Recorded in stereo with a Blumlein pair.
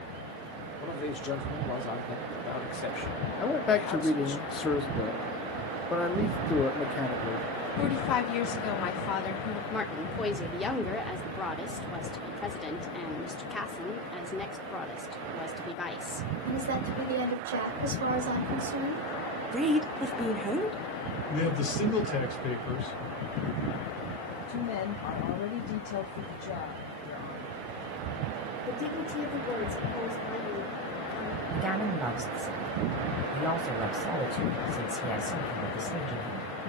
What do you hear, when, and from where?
0.8 s a man speaking: 40° left, 0.9 m
3.4 s a man speaking: 25° left, 0.6 m
7.8 s a woman speaking: 35° left, 0.8 m
9.7 s a woman speaking: 10° left, 0.6 m
16.5 s a woman speaking: 70° right, 0.7 m
19.5 s a woman speaking: 10° right, 0.5 m
21.3 s a man speaking: 40° left, 1.1 m
24.5 s a woman speaking: 55° left, 0.5 m
28.7 s a woman speaking: 30° left, 1.0 m
31.5 s a woman speaking: 10° right, 0.8 m